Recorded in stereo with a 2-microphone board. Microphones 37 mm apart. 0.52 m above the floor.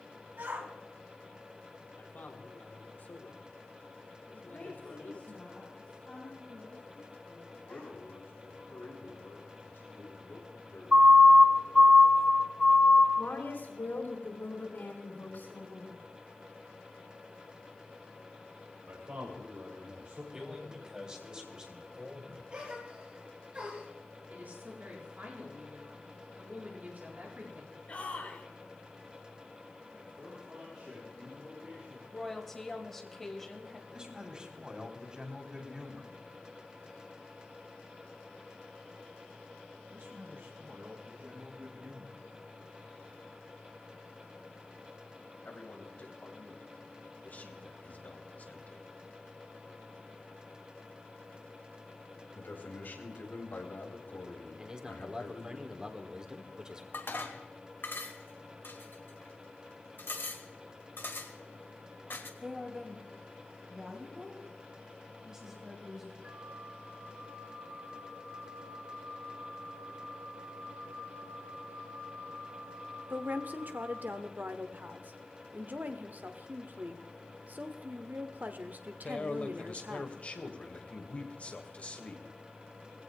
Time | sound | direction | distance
0.4 | a shout | 75° right (ahead or behind) | 5 m
2.0 | a man speaking | 55° left (ahead or behind) | 2 m
4.3 | a woman speaking | 30° left (ahead or behind) | 9 m
7.6 | a man speaking | 50° left (ahead or behind) | 6.5 m
10.9 | a siren | 35° right (ahead or behind) | 3 m
13.2 | a woman speaking | 65° left (ahead or behind) | 4 m
18.9 | a man speaking | 65° right (ahead or behind) | 2 m
20.3 | a man speaking | 25° right (ahead or behind) | 4 m
22.5 | a gasp | 35° right (ahead or behind) | 5.5 m
24.3 | a woman speaking | 50° right (ahead or behind) | 7 m
27.9 | a shout | 35° left (ahead or behind) | 7 m
29.9 | a man speaking | 25° right (ahead or behind) | 6 m
32.1 | a woman speaking | 5° left (ahead or behind) | 2.5 m
33.9 | a man speaking | 20° right (ahead or behind) | 3 m
39.9 | a man speaking | 75° right (ahead or behind) | 3.5 m
45.5 | a man speaking | 45° left (ahead or behind) | 3 m
52.4 | a man speaking | 60° left (ahead or behind) | 3.5 m
54.6 | a man speaking | 20° right (ahead or behind) | 1.4 m
56.9 | dishes clattering | 70° left (ahead or behind) | 1.5 m
62.4 | a woman speaking | 15° right (ahead or behind) | 3 m
66.2 | a flute | 80° right | 4.5 m
73.1 | a woman speaking | 55° right (ahead or behind) | 1.2 m
79.0 | a man speaking | 35° left (ahead or behind) | 2 m